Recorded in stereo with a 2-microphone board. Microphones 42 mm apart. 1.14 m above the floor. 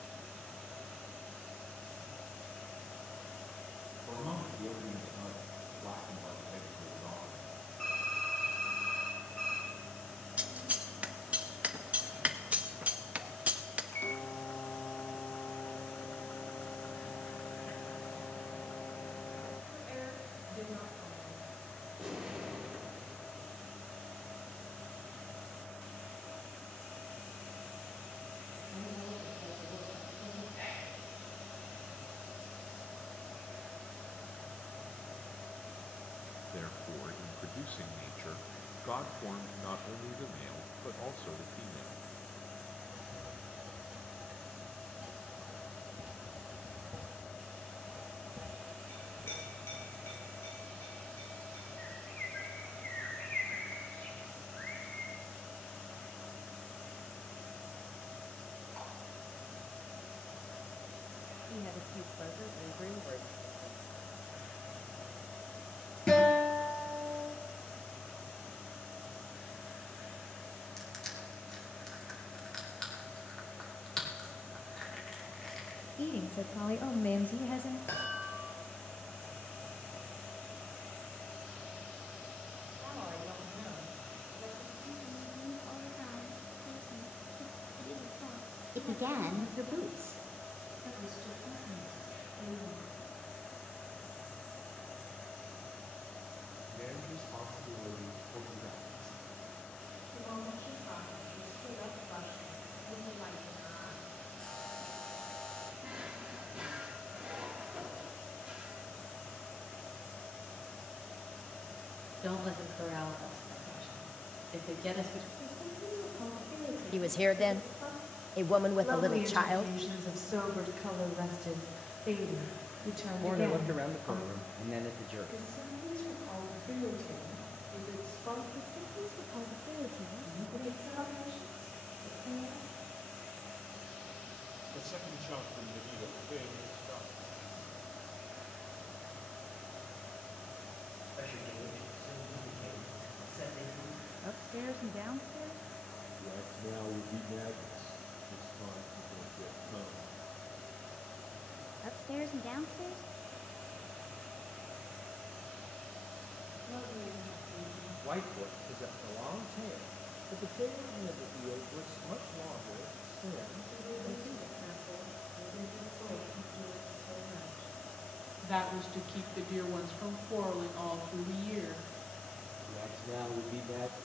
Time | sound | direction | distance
4.1 | a man speaking | centre (ahead or behind) | 3.5 m
7.8 | typing on a keyboard | 20° left (ahead or behind) | 6.5 m
10.4 | scissors | 35° right (ahead or behind) | 0.8 m
13.9 | a microwave | 55° left (ahead or behind) | 0.5 m
19.7 | a woman speaking | 20° left (ahead or behind) | 6.5 m
22.0 | an explosion | 15° right (ahead or behind) | 2.0 m
28.6 | a woman speaking | 70° left (ahead or behind) | 6.5 m
30.5 | whispering | 45° left (ahead or behind) | 3.5 m
36.5 | a man speaking | 35° left (ahead or behind) | 0.9 m
42.9 | writing | 25° right (ahead or behind) | 2 m
48.9 | a clink | 75° left (ahead or behind) | 8.5 m
51.8 | a bird | 35° left (ahead or behind) | 1.9 m
58.8 | a clap | 30° left (ahead or behind) | 10 m
61.5 | a woman speaking | 35° left (ahead or behind) | 1.1 m
66.1 | a guitar | 20° left (ahead or behind) | 4 m
70.8 | crushing | 10° left (ahead or behind) | 2.5 m
76.0 | a woman speaking | 40° left (ahead or behind) | 1.2 m
77.9 | a chime | 65° left (ahead or behind) | 4.5 m
82.8 | a woman speaking | 30° right (ahead or behind) | 4.5 m
85.0 | a woman speaking | 35° left (ahead or behind) | 1.2 m
88.8 | a woman speaking | 70° right (ahead or behind) | 1.2 m
90.8 | a woman speaking | centre (ahead or behind) | 9 m
96.7 | a man speaking | 20° left (ahead or behind) | 3 m
100.1 | a woman speaking | 70° left (ahead or behind) | 9 m
104.4 | a buzzer | 15° left (ahead or behind) | 1.5 m
105.8 | a drawer | 25° right (ahead or behind) | 1.2 m
112.2 | a woman speaking | 5° left (ahead or behind) | 4.5 m
115.4 | a woman speaking | 55° left (ahead or behind) | 8.5 m
116.9 | a woman speaking | 10° left (ahead or behind) | 0.5 m
118.8 | a woman speaking | 5° right (ahead or behind) | 4.5 m
123.2 | a man speaking | 20° right (ahead or behind) | 0.8 m
125.3 | a woman speaking | 30° left (ahead or behind) | 6 m
128.6 | a woman speaking | 60° right (ahead or behind) | 1.2 m
130.2 | a woman speaking | 15° left (ahead or behind) | 6 m
134.7 | a man speaking | 5° left (ahead or behind) | 2.5 m
141.2 | a man speaking | 40° left (ahead or behind) | 4.5 m
144.2 | a woman speaking | 40° right (ahead or behind) | 0.9 m
146.2 | a man speaking | 45° left (ahead or behind) | 1.3 m
151.8 | a woman speaking | 20° left (ahead or behind) | 0.7 m
156.7 | a woman speaking | 15° left (ahead or behind) | 3.5 m
158.0 | a man speaking | 30° right (ahead or behind) | 1.3 m
163.6 | a woman speaking | 45° left (ahead or behind) | 4.5 m
168.4 | a woman speaking | centre (ahead or behind) | 2 m
172.7 | a man speaking | 25° right (ahead or behind) | 2.5 m